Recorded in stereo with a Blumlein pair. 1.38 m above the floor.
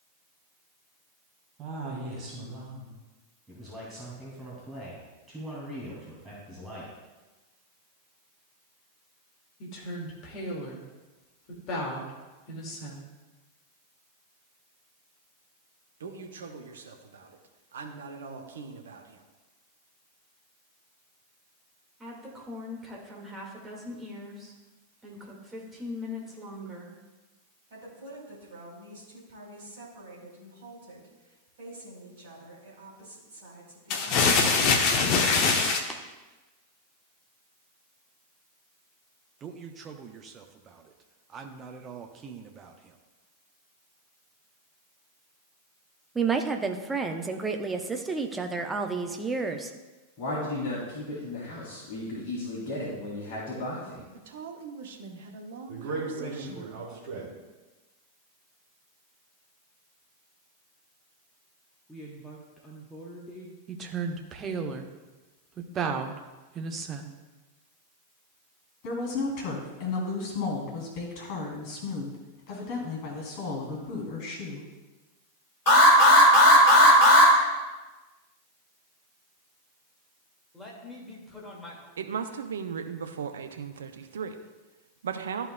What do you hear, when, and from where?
1.6 s a woman speaking: 30° right, 1.8 m; by 3.0 s 25° right, 3 m
3.5 s a man speaking: 10° right, 2.5 m
9.6 s a woman speaking: 35° left, 2 m
16.0 s a man speaking: 65° right, 0.9 m
22.0 s a woman speaking: 15° right, 1.8 m
27.7 s a woman speaking: 55° right, 2.5 m
33.9 s crumpling: 40° left, 0.8 m
35.9 s tapping: 5° left, 0.6 m
39.4 s a man speaking: 25° right, 0.8 m
46.1 s a woman speaking: 10° right, 0.7 m
50.2 s a man speaking: 40° left, 2 m
54.1 s a woman speaking: 60° right, 1.0 m
55.7 s a man speaking: 40° right, 3 m
61.9 s a woman speaking: 5° left, 1.1 m
63.7 s a woman speaking: 25° right, 0.8 m
68.8 s a woman speaking: 45° left, 3 m
75.7 s an alarm: 40° left, 2.5 m
80.5 s a man speaking: 5° left, 2 m
82.0 s a woman speaking: 65° right, 0.5 m